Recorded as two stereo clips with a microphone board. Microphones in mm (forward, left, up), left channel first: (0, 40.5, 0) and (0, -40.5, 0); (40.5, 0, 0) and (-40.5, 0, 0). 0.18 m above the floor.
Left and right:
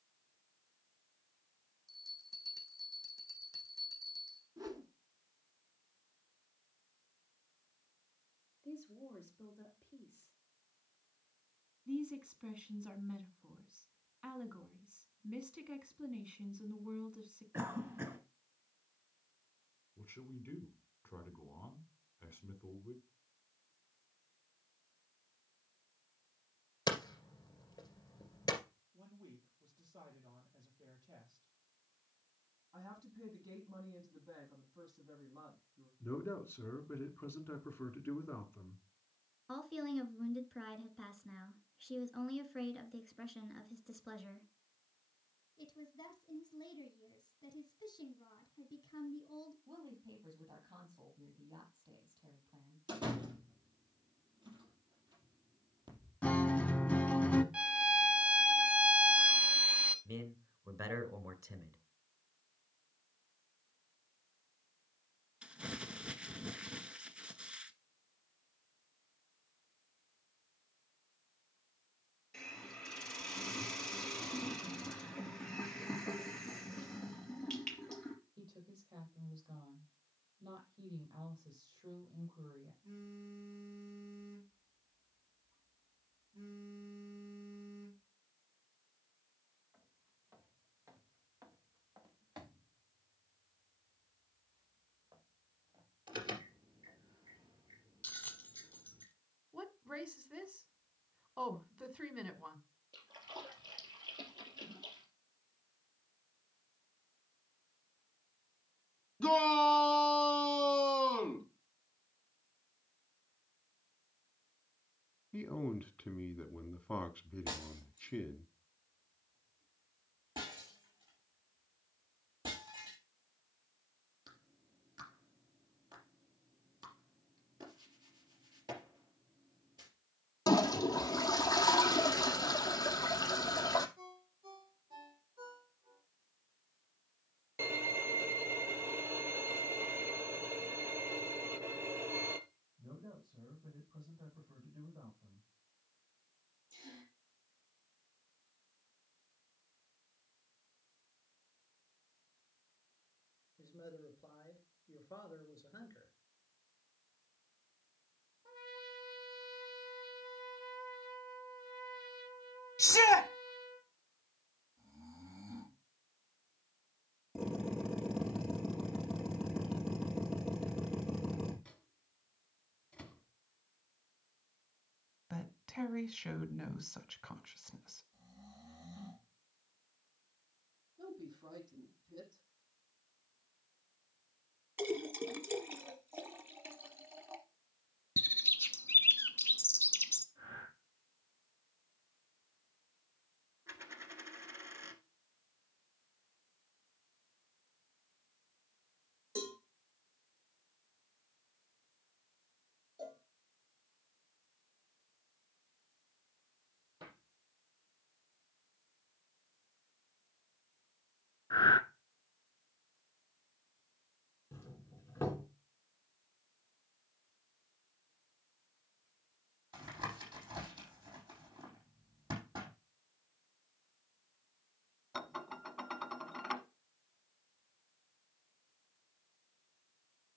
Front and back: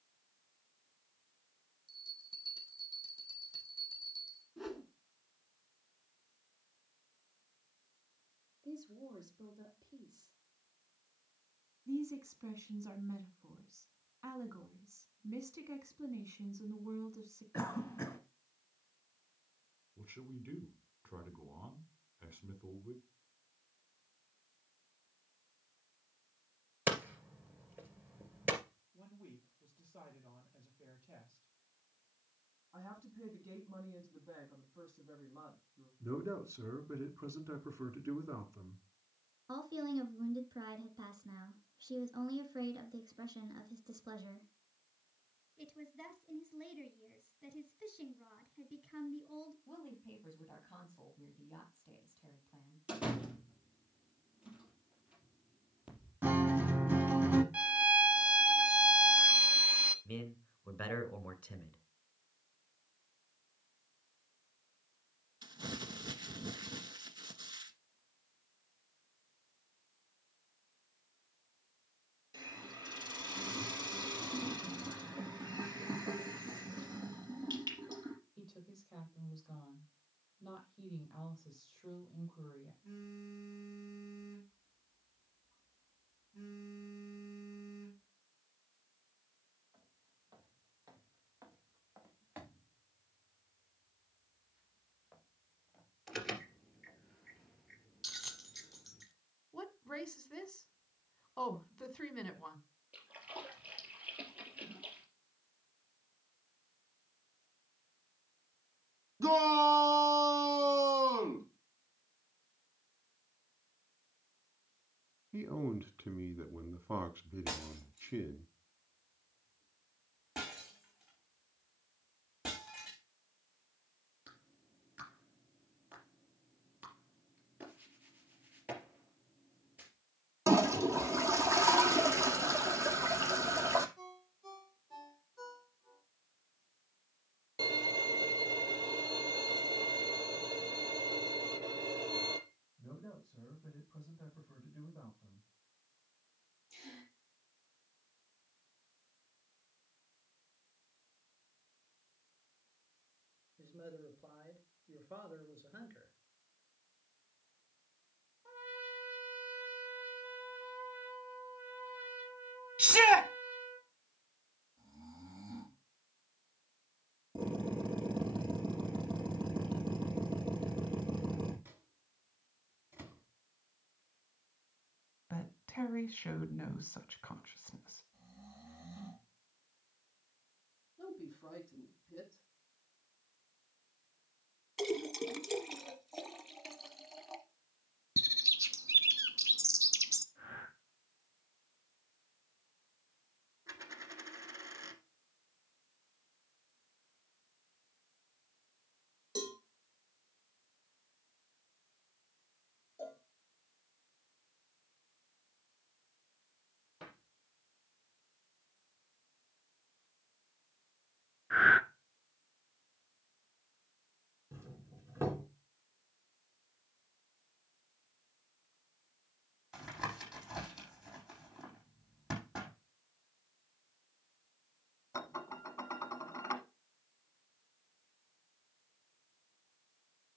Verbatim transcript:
These wars build up peace. These expressions are metaphors, allegories, mystic explanations in the world of Sigmund. What shall we do? Try to go on? asked Smith Oldwig. One week was decided on as a fair test. I have to pay the gate money into the bank on the first of every month. You're... No doubt, sir, but at present I prefer to do without them. All feeling of wounded pride had passed now. She was only afraid of the expression of his displeasure. It was thus in his later years that his fishing rod had become the old... We'll leave papers with our consul near the yacht stays, Terry planned. Men were better or more timid. He took his cap and was gone, not heeding Alice's shrill inquiry. What race is this? Oh, the three-minute one. Goal! He owned to me that when the fox bit him on the chin, No doubt, sir, but at present I prefer to do without them. His mother replied, "Your father was a hunter." Shit! But Terry showed no such consciousness. Don't be frightened, Pitt.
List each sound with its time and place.
1.9 s a bell: 175° left, 2.5 m
4.6 s a whoosh: 95° right, 1.2 m
8.6 s a woman speaking: 155° left, 4 m
11.9 s a woman speaking: 165° right, 1.8 m
17.5 s a cough: 60° right, 1.9 m
20.0 s a man speaking: 130° left, 2.0 m
26.9 s hammering: 115° left, 2.5 m
28.9 s a man speaking: 115° right, 5 m
32.7 s a woman speaking: 125° right, 5.5 m
36.0 s a man speaking: 145° left, 2.0 m
39.5 s a woman speaking: straight behind, 2 m
45.6 s a woman speaking: 105° left, 2 m
49.7 s a woman speaking: 75° right, 5 m
52.9 s a door slam: 105° right, 3 m
56.2 s a guitar: 145° left, 1.0 m
57.5 s a violin: 145° right, 0.8 m
60.0 s a man speaking: 65° right, 1.6 m
65.4 s crumpling: 165° right, 0.6 m
72.3 s a hiss: 170° left, 4.5 m
78.4 s a woman speaking: 85° right, 6 m
82.8 s a phone buzzing: 95° right, 7.5 m
89.7 s footsteps: 155° right, 4 m; by 97.0 s 75° right, 6 m
96.1 s an alarm: 90° right, 2.5 m
98.0 s a bell: 90° left, 1.1 m
99.5 s a woman speaking: 60° right, 1.2 m
102.9 s a splash: 110° right, 2.5 m
109.2 s a shout: 165° left, 2 m
115.3 s a man speaking: 150° left, 1.1 m
117.5 s breaking glass: 95° right, 7.5 m
124.3 s a clap: 115° right, 3.5 m
130.5 s a toilet flushing: 130° left, 1.0 m
134.0 s a ringtone: 90° right, 6 m
137.6 s a violin: 150° right, 1.0 m
142.8 s a man speaking: 80° right, 6.5 m
146.7 s a gasp: 95° right, 5.5 m
153.6 s a man speaking: 130° left, 3 m
158.4 s a trumpet: 110° right, 1.8 m
162.8 s a shout: 110° left, 1.3 m
164.8 s snoring: 140° right, 4 m
167.3 s a drill: 175° right, 4 m
171.7 s a microwave: 155° left, 1.5 m
175.3 s a woman speaking: 15° right, 1.1 m
178.1 s snoring: 120° right, 4.5 m
181.0 s a woman speaking: 75° right, 6.5 m
184.8 s a splash: 90° right, 1.2 m
188.2 s a bird: 140° left, 0.6 m
190.3 s breathing: 110° right, 5.5 m
193.7 s a dropped coin: 140° right, 1.2 m
199.3 s a cowbell: 150° right, 4 m
203.0 s a cowbell: 70° right, 6.5 m
207.0 s a cupboard door: 95° right, 6.5 m
211.5 s breathing: 90° left, 0.6 m
214.5 s a doorbell: 140° left, 2.5 m
219.7 s tapping: 95° right, 7.5 m
225.1 s dishes clattering: straight ahead, 1.0 m